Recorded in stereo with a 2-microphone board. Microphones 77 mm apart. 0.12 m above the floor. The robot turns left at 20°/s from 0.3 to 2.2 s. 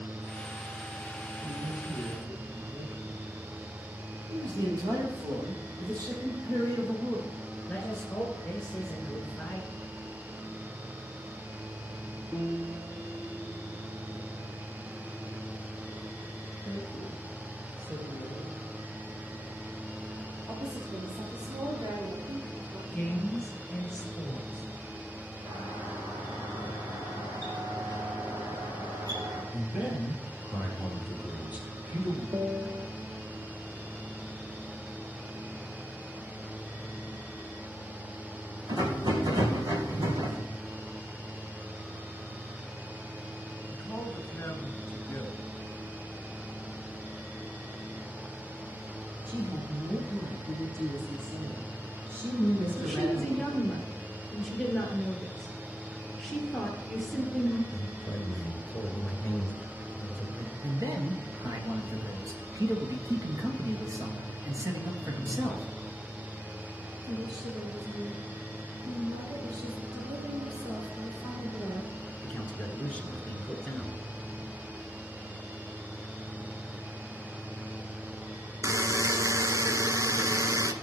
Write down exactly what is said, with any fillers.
Here's the entire floor of the second period of the war. Let us hope this is a good fight. Opposite him sat a small girl of games and sports. And then, cried one of the girls, he will... She had no clue to do as he said. She knew this was She was a young mother, and she did not know this. She thought you simply meant And then, cried one of the girls, Peter will be keeping company this summer and setting up for himself. And this shiver was new. And now that wishes of delivering yourself from the final blow. The Count's resolution was being put down.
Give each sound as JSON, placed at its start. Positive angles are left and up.
{"t": 1.3, "sound": "a man speaking", "side_deg": -25, "distance_m": 6.0}
{"t": 4.3, "sound": "a man speaking", "side_deg": -50, "distance_m": 4.0}
{"t": 7.7, "sound": "a man speaking", "side_deg": 15, "distance_m": 2.0}
{"t": 12.3, "sound": "a piano", "side_deg": -5, "distance_m": 1.8}
{"t": 16.6, "sound": "a woman speaking", "side_deg": -30, "distance_m": 3.5}
{"t": 20.5, "sound": "a woman speaking", "side_deg": -55, "distance_m": 6.5}
{"t": 22.9, "sound": "a woman speaking", "side_deg": 10, "distance_m": 3.5}
{"t": 25.4, "sound": "a doorbell", "side_deg": -50, "distance_m": 4.0}
{"t": 29.5, "sound": "a man speaking", "side_deg": -20, "distance_m": 3.5}
{"t": 32.3, "sound": "a piano", "side_deg": -55, "distance_m": 1.0}
{"t": 38.7, "sound": "a rattle", "side_deg": -50, "distance_m": 3.0}
{"t": 43.7, "sound": "a man speaking", "side_deg": 25, "distance_m": 1.4}
{"t": 49.2, "sound": "a woman speaking", "side_deg": -30, "distance_m": 6.5}
{"t": 52.8, "sound": "a woman speaking", "side_deg": 5, "distance_m": 2.5}
{"t": 57.7, "sound": "a man speaking", "side_deg": 15, "distance_m": 2.0}
{"t": 60.6, "sound": "a man speaking", "side_deg": -40, "distance_m": 1.8}
{"t": 67.0, "sound": "a woman speaking", "side_deg": -50, "distance_m": 2.5}
{"t": 72.2, "sound": "a man speaking", "side_deg": 15, "distance_m": 1.6}
{"t": 78.6, "sound": "a buzzer", "side_deg": -40, "distance_m": 0.8}